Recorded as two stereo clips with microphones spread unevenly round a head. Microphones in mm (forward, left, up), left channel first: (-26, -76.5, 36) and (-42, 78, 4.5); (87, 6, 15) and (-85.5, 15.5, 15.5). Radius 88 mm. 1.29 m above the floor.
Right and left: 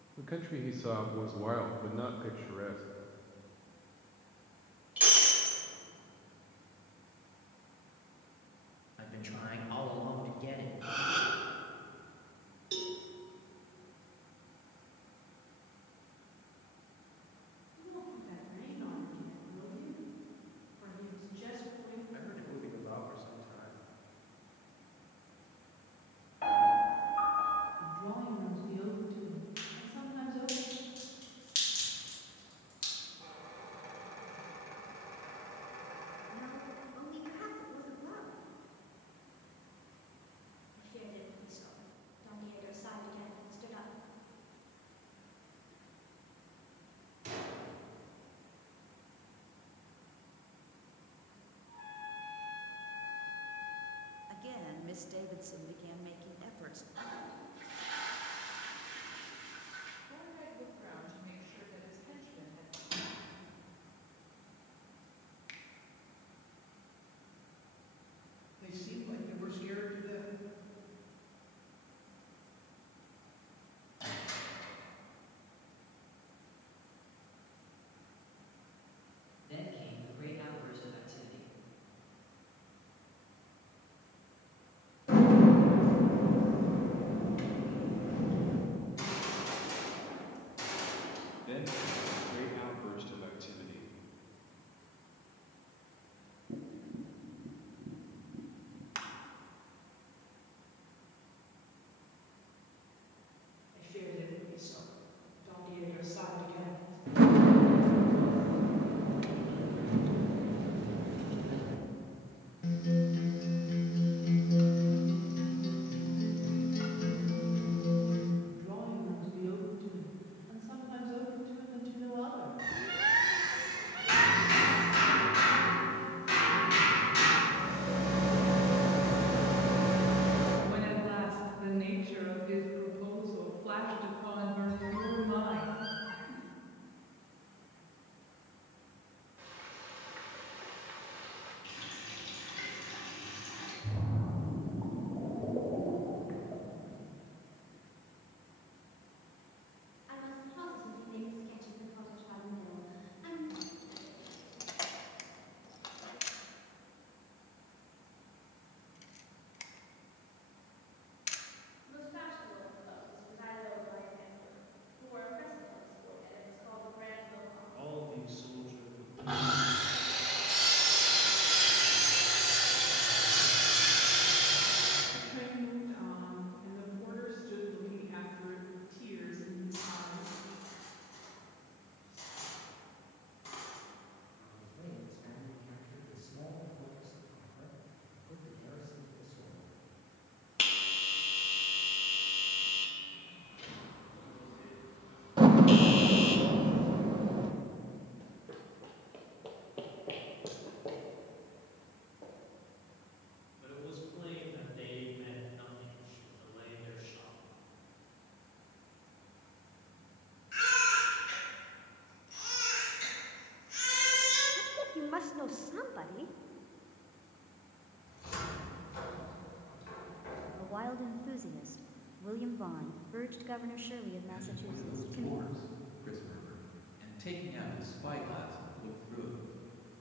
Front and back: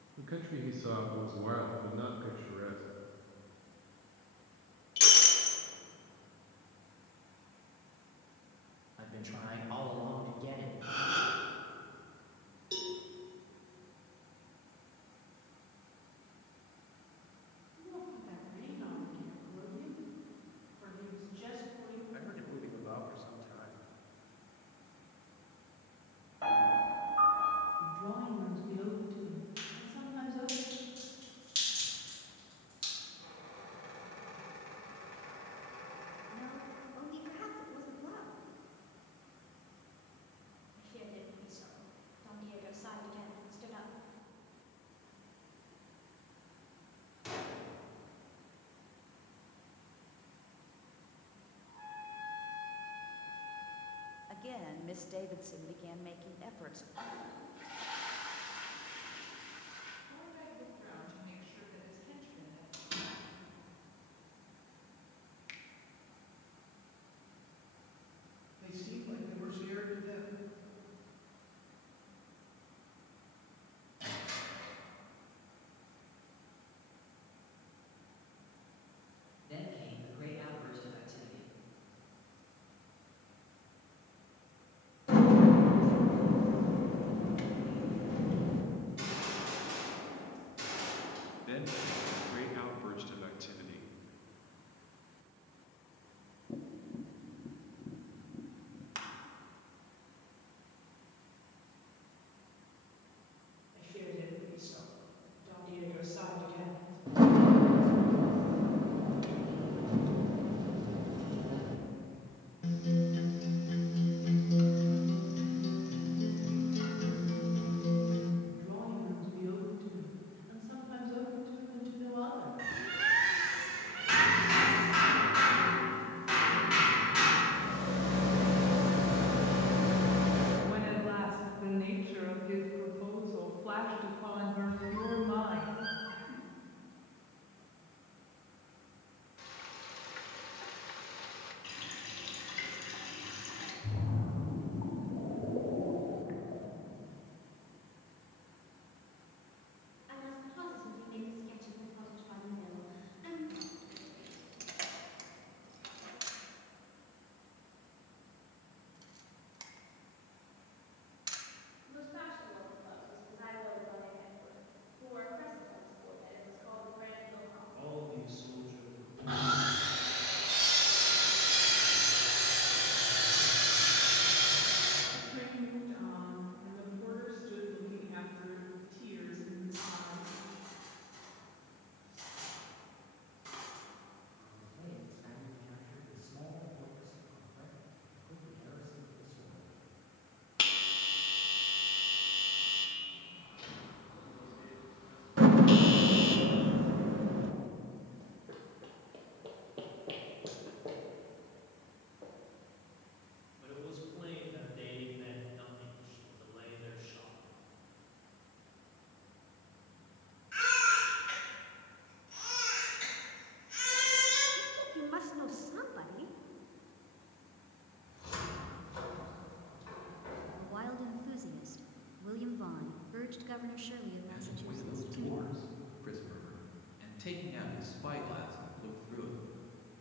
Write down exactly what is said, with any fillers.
The country he saw was wild but not picturesque. I've been trying all along to get it. You won't put that ring on again, will you? When he was just going... I heard him moving about for some time. The drawing room must be open to him. It's sometimes open. No, only perhaps it wasn't love. I feared it would be so. Down here at your side again, stood up. Again, Miss Davidson began making efforts. Go ahead, look round to make sure that his henchmen have come. They seemed like they were scared to death. Then came a great outburst of activity. Then came a great outburst of activity. I feared it would be so. Down here at your side again. Drawing rooms be open to him, and sometimes open to him and to no other. When at last the nature of his proposal flashed upon her pure mind, I must positively make a sketch of the cottage by the mill, and... Most fashionable of the clothes, presided over by an Edward, who wore a crescent on his forehead and was called the Grand Mohawk. All these soldier proposals. The train moved on, and the porter stood looking after it with tears in his eyes. On his way, the Spaniard captured the small fortress of Parma and put the garrison to the sword. But it was plain that they meant nothing should delay their shopping. I think he must know somebody. A wild enthusiast, William Vaughn, urged Governor Shirley of Massachusetts to... Doors, Christopher, and taking out his spyglass, looked through it.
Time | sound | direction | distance
0.2 | a man speaking | straight behind | 0.6 m
5.0 | breaking glass | 5° left | 1.2 m
9.0 | a man speaking | 115° right | 1.4 m
10.8 | a gasp | 170° right | 2.5 m
12.7 | a cowbell | 110° left | 1.8 m
17.8 | a woman speaking | 100° right | 3.5 m
22.1 | a man speaking | 45° right | 1.0 m
26.4 | a piano | 115° right | 3.5 m
27.8 | a woman speaking | 70° right | 3 m
29.6 | a crack | 120° right | 3.5 m
33.2 | a squeak | 170° left | 1.5 m
36.3 | a woman speaking | 60° right | 1.5 m
40.8 | a woman speaking | 95° right | 2.0 m
47.2 | a gunshot | 90° left | 0.9 m
51.7 | a trumpet | 80° right | 2 m
54.3 | a woman speaking | 80° left | 0.6 m
57.0 | a toilet flushing | 95° left | 1.4 m
60.1 | a woman speaking | 165° left | 2 m
62.7 | a door slam | 155° left | 1.8 m
65.5 | a finger snap | 55° right | 0.8 m
68.6 | a man speaking | 110° right | 2.5 m
74.0 | crushing | 145° right | 2.5 m
79.5 | a man speaking | 70° right | 3.5 m
85.1 | a door slam | 40° right | 1.4 m
88.8 | a gunshot | 155° right | 3 m
91.5 | a man speaking | 25° right | 0.9 m
96.5 | tapping | 70° left | 0.7 m
99.0 | crushing | 130° left | 0.9 m
103.7 | a woman speaking | 130° right | 3.5 m
107.1 | a door slam | 110° left | 0.8 m
112.6 | a guitar | 45° right | 0.8 m
118.4 | a woman speaking | 160° left | 2.5 m
122.6 | a bird | 165° left | 0.6 m
124.1 | hammering | 100° right | 3 m
127.5 | a rattle | 115° right | 3.5 m
130.7 | a woman speaking | 100° left | 1.4 m
134.7 | a squeak | 170° right | 1.3 m
139.4 | frying | 10° left | 1.0 m
141.6 | a running tap | 25° right | 1.6 m
143.8 | a splash | 20° right | 1.2 m
150.1 | a woman speaking | 65° right | 3 m
153.5 | keys jangling | 145° right | 0.6 m
155.2 | a camera shutter | 125° right | 0.6 m
161.9 | a woman speaking | 115° right | 3 m
167.7 | a man speaking | 145° left | 1.8 m
169.2 | sawing | 175° right | 3 m
175.1 | a woman speaking | 120° right | 1.9 m
179.7 | cutlery clinking | 130° right | 2.5 m
184.4 | a man speaking | 105° right | 3.5 m
190.6 | a bell | 60° right | 0.6 m
195.4 | a door slam | 160° left | 0.6 m
198.2 | running footsteps | 130° left | 1.4 m
203.6 | a man speaking | 95° right | 3 m
210.5 | a baby crying | 85° right | 3 m
214.6 | a woman speaking | straight behind | 0.7 m
218.1 | a cupboard door | 65° right | 1.6 m
220.6 | a woman speaking | 170° left | 0.6 m
224.3 | a man speaking | 40° right | 1.3 m